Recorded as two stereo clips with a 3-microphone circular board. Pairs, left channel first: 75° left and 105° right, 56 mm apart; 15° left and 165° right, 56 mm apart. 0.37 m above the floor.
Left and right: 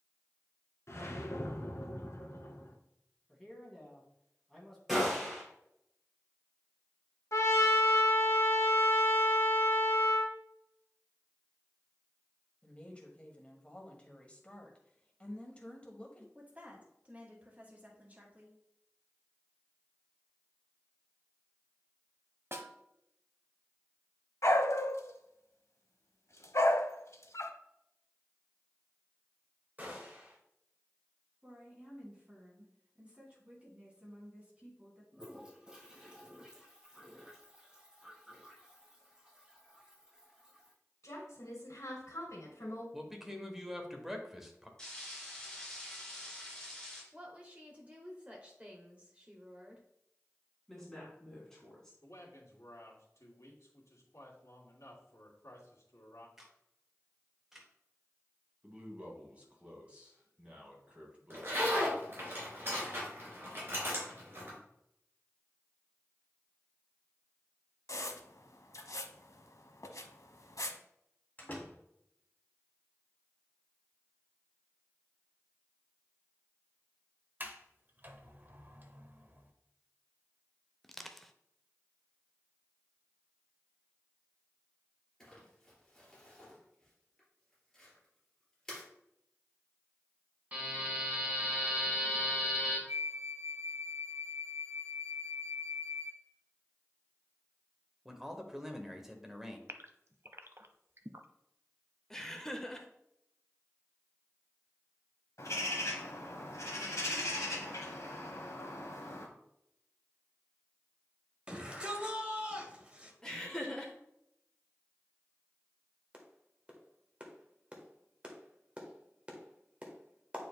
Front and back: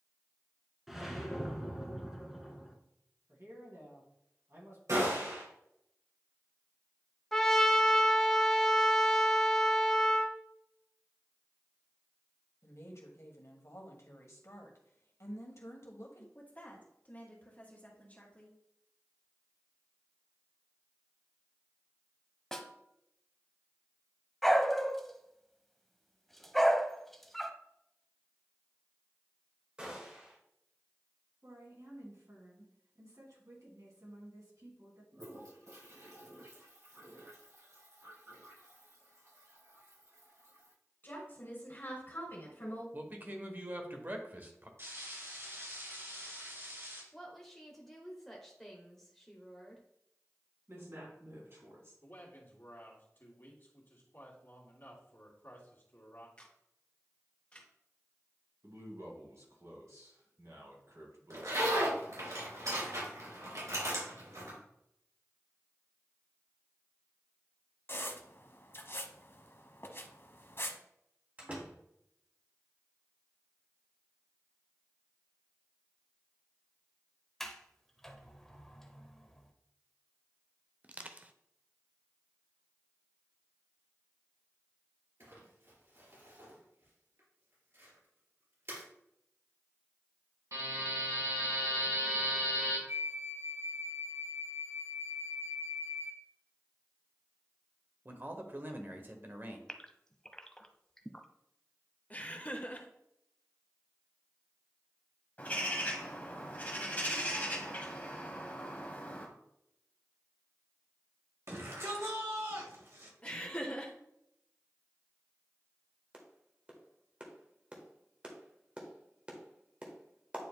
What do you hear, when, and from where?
0.9 s a whoosh: 110° left, 1.5 m
3.3 s a man speaking: 165° left, 3 m
4.9 s a gunshot: 170° left, 3 m
7.3 s a trumpet: 95° left, 0.9 m
12.6 s a woman speaking: 10° left, 1.4 m
16.4 s a woman speaking: 40° right, 2 m
22.5 s a snare drum: 65° right, 0.9 m
24.4 s a dog barking: 100° left, 0.6 m
29.8 s a gunshot: 110° right, 1.5 m
31.4 s a woman speaking: 170° right, 3 m
35.1 s a toilet flushing: straight behind, 3.5 m
41.0 s a woman speaking: 60° left, 2.5 m
42.9 s a man speaking: 175° left, 1.1 m
44.8 s frying: 155° left, 4 m
47.1 s a woman speaking: 65° right, 1.0 m
50.7 s a woman speaking: 160° left, 3.5 m
52.0 s a man speaking: 65° left, 2.5 m
56.4 s a camera shutter: 25° right, 1.6 m
58.6 s a man speaking: 165° right, 2.5 m
61.3 s a zipper: 150° right, 4 m
67.9 s a squeak: 60° left, 0.7 m
71.4 s a door slam: 130° left, 2.5 m
77.4 s a sliding door: 65° right, 0.7 m
80.8 s crushing: 160° left, 0.5 m
85.2 s crumpling: 160° left, 3.5 m
90.5 s a buzzer: 165° right, 3 m
92.9 s a flute: 130° right, 0.8 m
98.0 s a man speaking: straight behind, 1.0 m
99.7 s a gasp: 60° right, 0.5 m
102.1 s laughter: 5° left, 0.9 m
105.4 s a bird: 75° left, 1.5 m
111.5 s a shout: 165° right, 1.8 m
113.2 s laughter: 20° left, 1.2 m
116.1 s a clap: 130° right, 1.2 m